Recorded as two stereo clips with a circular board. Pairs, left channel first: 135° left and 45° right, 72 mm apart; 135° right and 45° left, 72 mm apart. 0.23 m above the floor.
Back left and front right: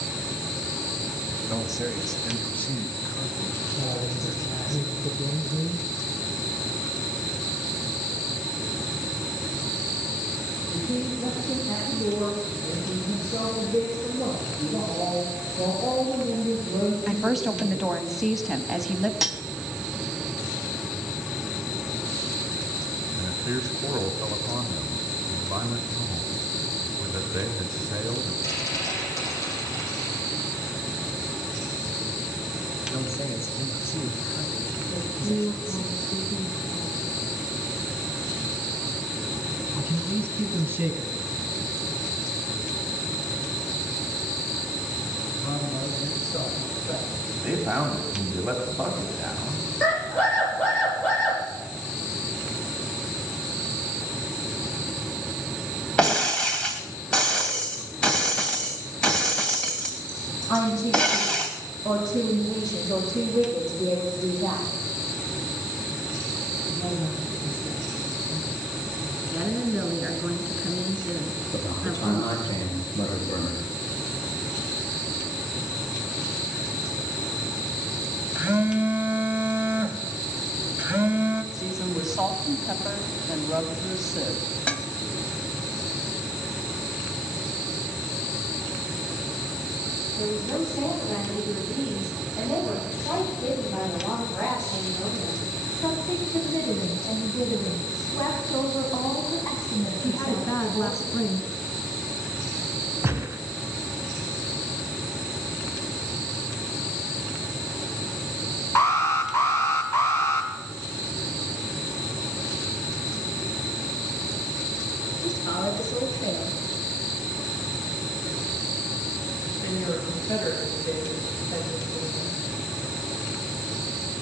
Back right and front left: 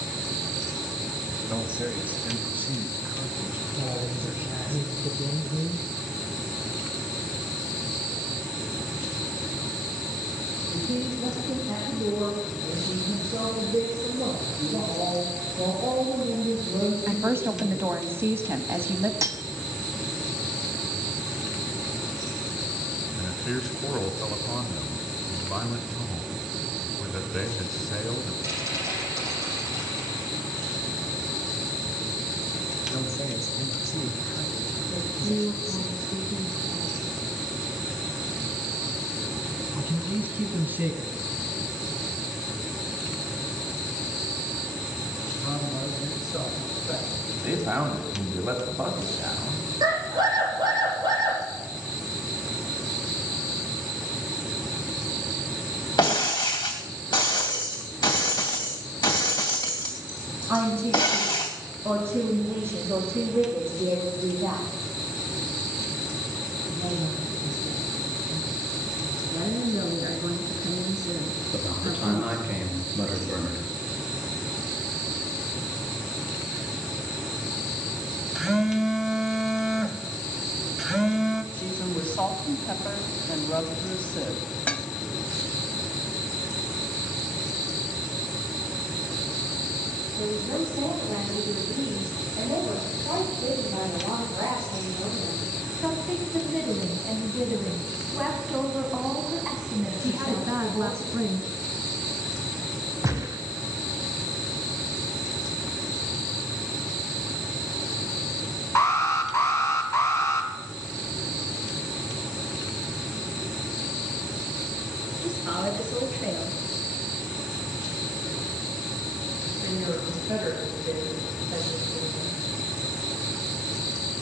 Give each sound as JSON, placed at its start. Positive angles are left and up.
{"t": 1.5, "sound": "a man speaking", "azimuth_deg": 5, "distance_m": 1.2}
{"t": 3.8, "sound": "a man speaking", "azimuth_deg": 135, "distance_m": 5.0}
{"t": 10.7, "sound": "a man speaking", "azimuth_deg": 85, "distance_m": 5.5}
{"t": 17.1, "sound": "a woman speaking", "azimuth_deg": 40, "distance_m": 1.1}
{"t": 19.2, "sound": "cutlery clinking", "azimuth_deg": 40, "distance_m": 1.0}
{"t": 23.2, "sound": "a man speaking", "azimuth_deg": -50, "distance_m": 1.1}
{"t": 28.4, "sound": "a rattle", "azimuth_deg": 90, "distance_m": 7.0}
{"t": 32.9, "sound": "a man speaking", "azimuth_deg": -175, "distance_m": 3.0}
{"t": 34.9, "sound": "a woman speaking", "azimuth_deg": 95, "distance_m": 5.5}
{"t": 39.8, "sound": "a man speaking", "azimuth_deg": -5, "distance_m": 1.6}
{"t": 45.4, "sound": "a man speaking", "azimuth_deg": 130, "distance_m": 3.5}
{"t": 47.4, "sound": "a man speaking", "azimuth_deg": 35, "distance_m": 1.7}
{"t": 49.8, "sound": "a scream", "azimuth_deg": 65, "distance_m": 9.0}
{"t": 56.0, "sound": "breaking glass", "azimuth_deg": -150, "distance_m": 2.5}
{"t": 60.5, "sound": "a woman speaking", "azimuth_deg": 100, "distance_m": 7.0}
{"t": 66.7, "sound": "a woman speaking", "azimuth_deg": 70, "distance_m": 7.5}
{"t": 69.3, "sound": "a woman speaking", "azimuth_deg": 35, "distance_m": 3.0}
{"t": 71.5, "sound": "a man speaking", "azimuth_deg": 120, "distance_m": 4.0}
{"t": 78.3, "sound": "a phone buzzing", "azimuth_deg": -35, "distance_m": 1.0}
{"t": 81.5, "sound": "a woman speaking", "azimuth_deg": -110, "distance_m": 1.5}
{"t": 84.7, "sound": "dishes clattering", "azimuth_deg": -175, "distance_m": 0.7}
{"t": 90.2, "sound": "a woman speaking", "azimuth_deg": 55, "distance_m": 10.0}
{"t": 95.8, "sound": "a woman speaking", "azimuth_deg": 120, "distance_m": 2.0}
{"t": 100.0, "sound": "a woman speaking", "azimuth_deg": 95, "distance_m": 3.0}
{"t": 103.0, "sound": "a gunshot", "azimuth_deg": 10, "distance_m": 1.3}
{"t": 108.8, "sound": "an alarm", "azimuth_deg": 180, "distance_m": 2.5}
{"t": 115.2, "sound": "a woman speaking", "azimuth_deg": 120, "distance_m": 3.5}
{"t": 119.6, "sound": "a woman speaking", "azimuth_deg": 90, "distance_m": 5.5}